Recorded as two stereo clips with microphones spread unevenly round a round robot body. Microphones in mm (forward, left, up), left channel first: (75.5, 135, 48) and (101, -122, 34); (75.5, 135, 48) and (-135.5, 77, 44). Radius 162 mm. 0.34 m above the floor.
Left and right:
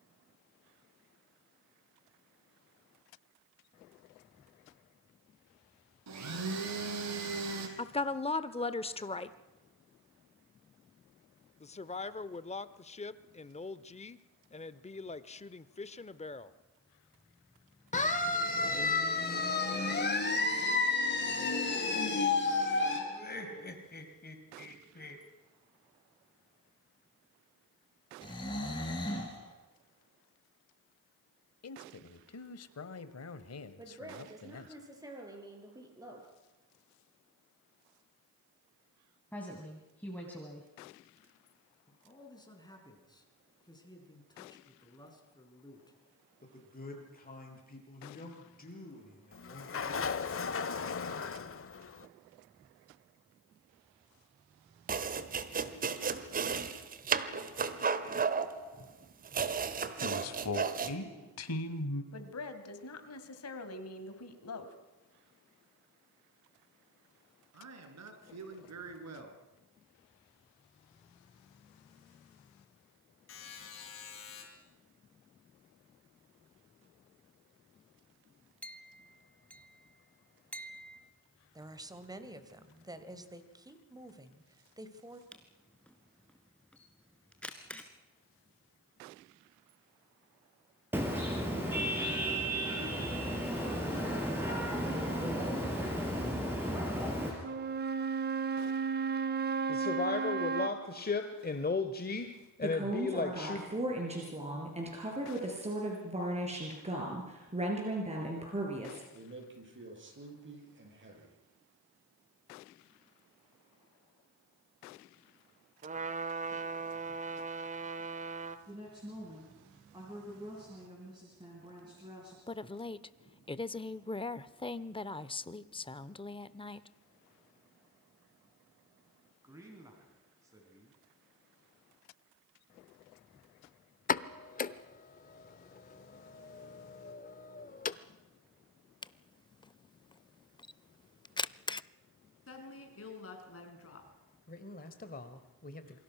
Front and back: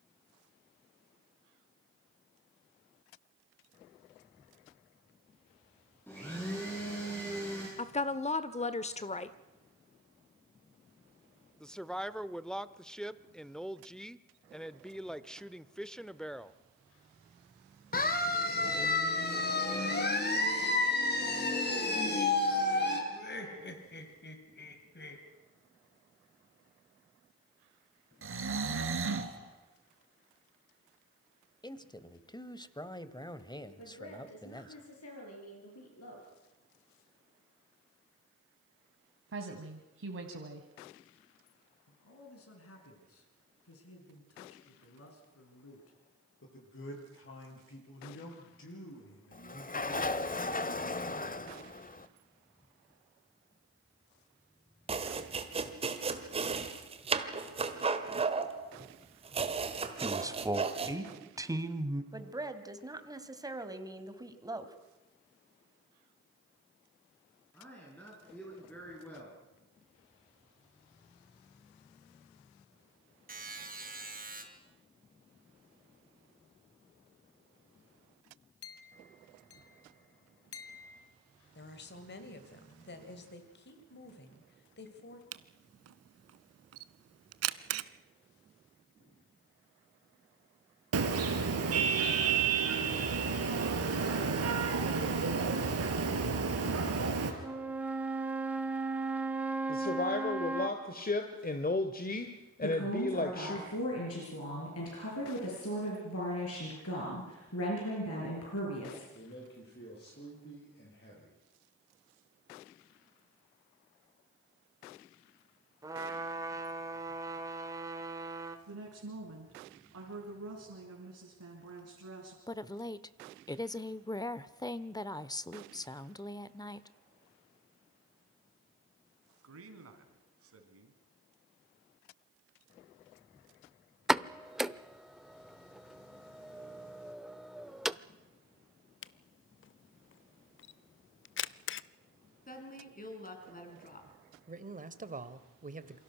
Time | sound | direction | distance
6.1 | a blender | 70° right | 3.5 m
7.8 | a woman speaking | 45° left | 1.0 m
11.6 | a woman speaking | 100° left | 0.9 m
17.9 | a siren | 40° left | 2.5 m
23.1 | laughter | 45° left | 3 m
28.2 | snoring | 170° left | 2.5 m
31.6 | a man speaking | 85° left | 1.8 m
33.8 | a woman speaking | 10° right | 7 m
39.3 | a woman speaking | straight behind | 2.5 m
41.9 | a man speaking | 20° left | 5 m
46.4 | a man speaking | 40° left | 8.5 m
49.3 | a sliding door | 65° left | 1.2 m
54.9 | chopping | 115° right | 1.4 m
60.0 | a man speaking | 120° left | 2.5 m
62.1 | a woman speaking | 125° left | 2.5 m
67.5 | a man speaking | 70° right | 5 m
73.3 | a buzzer | 145° left | 5 m
78.6 | a clink | 10° left | 1.8 m
81.5 | a woman speaking | 15° right | 2.5 m
85.3 | a camera shutter | straight behind | 0.9 m
90.9 | a car horn | 170° right | 3 m
97.4 | a flute | 85° right | 1.1 m
99.7 | a woman speaking | 50° left | 1.6 m
102.6 | a woman speaking | 20° right | 6 m
109.1 | a man speaking | 40° right | 8.5 m
115.8 | a trumpet | 105° right | 1.4 m
118.7 | a woman speaking | 160° right | 4.5 m
122.5 | a woman speaking | 55° left | 0.9 m
129.4 | a man speaking | 165° right | 3 m
134.1 | a pop | 110° left | 0.8 m
139.0 | a camera shutter | 20° left | 0.6 m
142.5 | a woman speaking | 65° left | 4.5 m
144.5 | a man speaking | 150° left | 1.4 m